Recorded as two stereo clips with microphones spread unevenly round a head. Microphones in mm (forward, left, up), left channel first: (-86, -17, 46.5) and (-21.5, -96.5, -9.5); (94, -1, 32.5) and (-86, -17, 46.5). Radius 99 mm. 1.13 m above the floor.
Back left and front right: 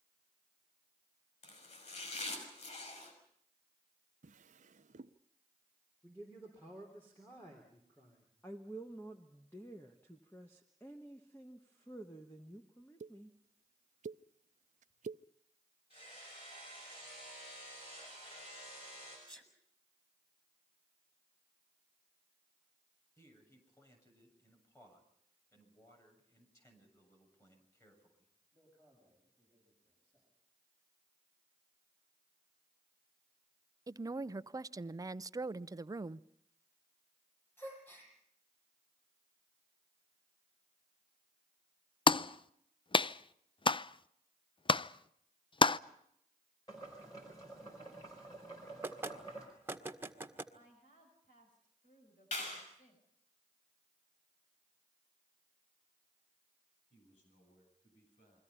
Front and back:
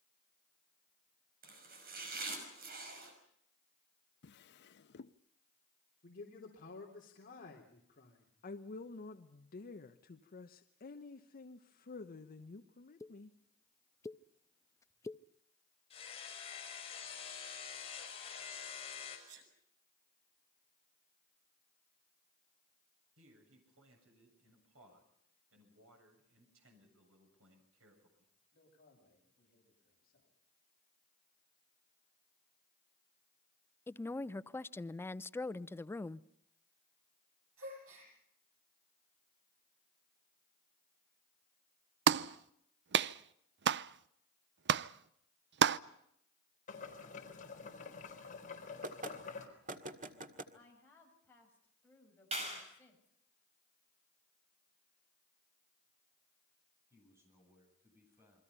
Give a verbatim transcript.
We give you the power of the sky, he cried. I will not dare to press anything further than you permit me. Here he planted it in a pot and watered and tended the little plant carefully. No Carmine behaved for himself. Ignoring her question, the man strode into the room. He was nowhere to be found.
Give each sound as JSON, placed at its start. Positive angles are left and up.
{"t": 1.4, "sound": "chopping", "azimuth_deg": 140, "distance_m": 6.0}
{"t": 4.2, "sound": "a drawer", "azimuth_deg": -25, "distance_m": 0.7}
{"t": 6.0, "sound": "a man speaking", "azimuth_deg": 50, "distance_m": 3.5}
{"t": 8.4, "sound": "a woman speaking", "azimuth_deg": 40, "distance_m": 1.2}
{"t": 13.0, "sound": "a pop", "azimuth_deg": -70, "distance_m": 0.5}
{"t": 15.9, "sound": "hammering", "azimuth_deg": 65, "distance_m": 6.0}
{"t": 19.3, "sound": "a sneeze", "azimuth_deg": -150, "distance_m": 8.0}
{"t": 23.2, "sound": "a man speaking", "azimuth_deg": -170, "distance_m": 7.5}
{"t": 28.5, "sound": "a man speaking", "azimuth_deg": 45, "distance_m": 7.5}
{"t": 33.9, "sound": "a woman speaking", "azimuth_deg": -70, "distance_m": 0.7}
{"t": 37.6, "sound": "a gasp", "azimuth_deg": -165, "distance_m": 10.0}
{"t": 42.1, "sound": "a clap", "azimuth_deg": -175, "distance_m": 0.6}
{"t": 46.7, "sound": "boiling", "azimuth_deg": 55, "distance_m": 4.0}
{"t": 48.8, "sound": "knocking", "azimuth_deg": -125, "distance_m": 1.9}
{"t": 50.5, "sound": "a woman speaking", "azimuth_deg": 85, "distance_m": 6.0}
{"t": 52.3, "sound": "a clap", "azimuth_deg": 125, "distance_m": 7.0}
{"t": 56.9, "sound": "a man speaking", "azimuth_deg": 110, "distance_m": 9.0}